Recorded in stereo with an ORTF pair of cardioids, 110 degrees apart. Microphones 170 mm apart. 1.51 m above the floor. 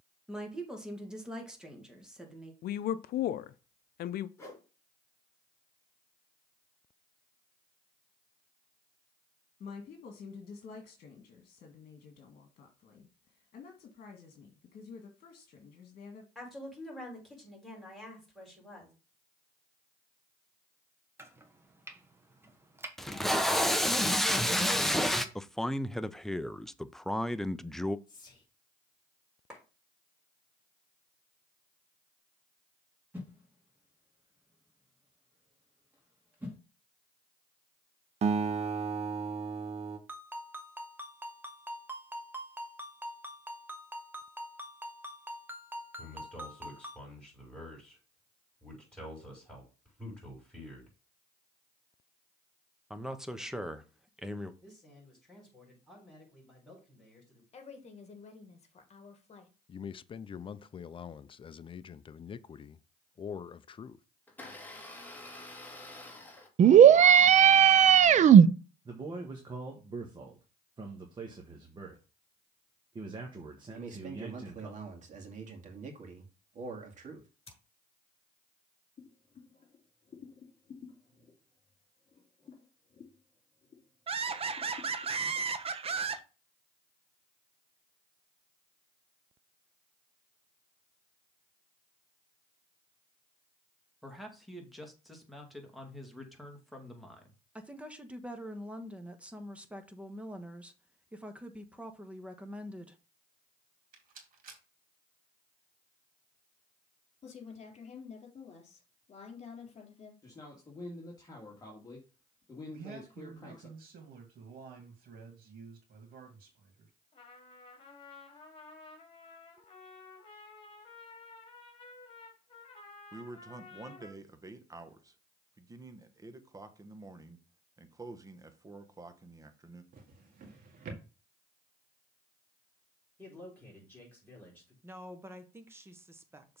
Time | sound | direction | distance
0.3 | a woman speaking | 5° right | 1.9 m
2.6 | a woman speaking | 65° left | 0.7 m
4.4 | a whoosh | 15° left | 4.5 m
9.6 | a woman speaking | 55° left | 1.8 m
16.4 | a woman speaking | straight ahead | 5 m
21.2 | chopping | 15° right | 1.3 m
23.0 | tape being pulled | straight ahead | 0.8 m
25.4 | a man speaking | straight ahead | 0.5 m
28.1 | whispering | 25° left | 4 m
29.5 | a clap | 5° right | 3.5 m
33.1 | a whoosh | 10° right | 3 m
38.2 | a guitar | 40° right | 1.2 m
40.1 | a ringtone | 15° right | 1.3 m
46.0 | a man speaking | 5° left | 5.5 m
52.9 | a man speaking | 5° right | 1.0 m
54.6 | a man speaking | 5° right | 5 m
57.5 | a woman speaking | 40° left | 1.9 m
59.7 | a man speaking | 30° left | 0.6 m
64.3 | a blender | 10° left | 2.0 m
66.6 | a scream | 50° right | 0.6 m
68.8 | a man speaking | 25° right | 1.5 m
73.7 | a man speaking | 45° right | 2.5 m
77.5 | scissors | 35° left | 5 m
79.0 | boiling | 40° left | 3.5 m
84.1 | laughter | 35° right | 1.1 m
94.0 | a man speaking | straight ahead | 2 m
97.5 | a woman speaking | 10° right | 1.2 m
103.9 | a rattle | 55° right | 2.5 m
107.2 | a woman speaking | 40° left | 4 m
110.2 | a man speaking | 20° left | 2 m
112.7 | a man speaking | 60° right | 2.5 m
117.1 | a trumpet | 30° left | 3 m
123.1 | a man speaking | 20° right | 1.2 m
129.9 | a drawer | 60° right | 1.9 m
133.2 | a man speaking | 10° left | 4 m
134.8 | a woman speaking | 15° right | 1.3 m